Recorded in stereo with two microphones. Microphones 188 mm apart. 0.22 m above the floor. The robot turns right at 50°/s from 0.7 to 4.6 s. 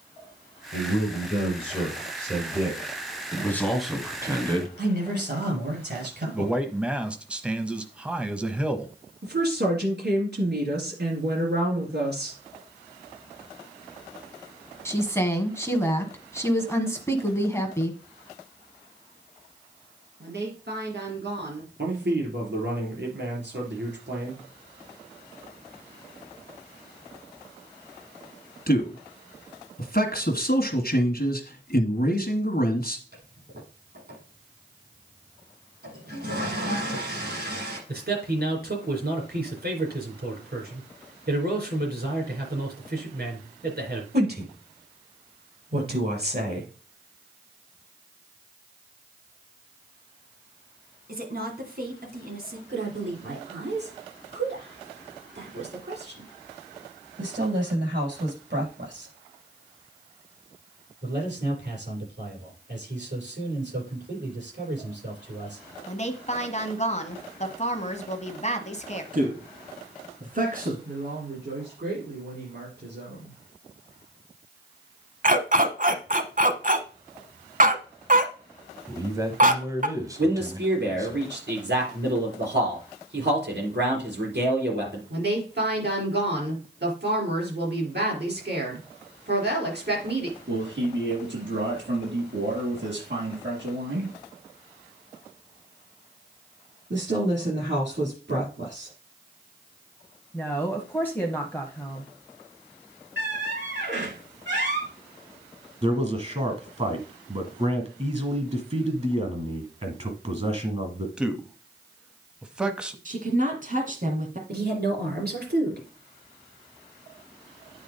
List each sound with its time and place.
0.7 s a man speaking: 100° left, 5 m; by 2.8 s 155° right, 5 m
3.3 s a man speaking: 155° left, 2 m; by 4.7 s 140° right, 2 m
4.8 s a man speaking: 60° right (ahead or behind), 5.5 m
6.3 s a man speaking: 5° right (ahead or behind), 1.0 m
9.2 s a woman speaking: 65° right (ahead or behind), 3 m
14.8 s a woman speaking: 15° left (ahead or behind), 1.6 m
20.2 s a woman speaking: 65° right (ahead or behind), 3 m
21.8 s a man speaking: 70° right (ahead or behind), 3.5 m
28.7 s a man speaking: 55° left (ahead or behind), 1.8 m
33.1 s a toilet flushing: 60° right (ahead or behind), 6 m
37.9 s a man speaking: 60° right (ahead or behind), 3.5 m
44.1 s a woman speaking: 60° right (ahead or behind), 4 m
51.1 s a woman speaking: 55° right (ahead or behind), 2.5 m
52.7 s a woman speaking: 70° right (ahead or behind), 5.5 m
57.2 s a woman speaking: 70° right (ahead or behind), 7.5 m
61.0 s a man speaking: 70° right (ahead or behind), 7.5 m
65.9 s a woman speaking: 40° left (ahead or behind), 1.2 m
69.1 s a man speaking: 50° right (ahead or behind), 2.5 m
70.8 s a man speaking: 65° right (ahead or behind), 5 m
75.2 s a dog barking: 45° right (ahead or behind), 0.8 m
78.9 s a man speaking: 20° right (ahead or behind), 1.0 m
80.2 s a man speaking: 70° right (ahead or behind), 4 m
85.1 s a woman speaking: 65° right (ahead or behind), 4.5 m
90.5 s a man speaking: 75° right (ahead or behind), 5 m
96.9 s a woman speaking: 70° right (ahead or behind), 6 m
100.3 s a woman speaking: 10° left (ahead or behind), 1.2 m
103.2 s a squeak: 80° right, 7 m
105.8 s a man speaking: 35° right (ahead or behind), 2.5 m
111.2 s a man speaking: 5° right (ahead or behind), 1.1 m
113.0 s a woman speaking: 45° right (ahead or behind), 1.9 m
114.5 s a woman speaking: 60° right (ahead or behind), 3.5 m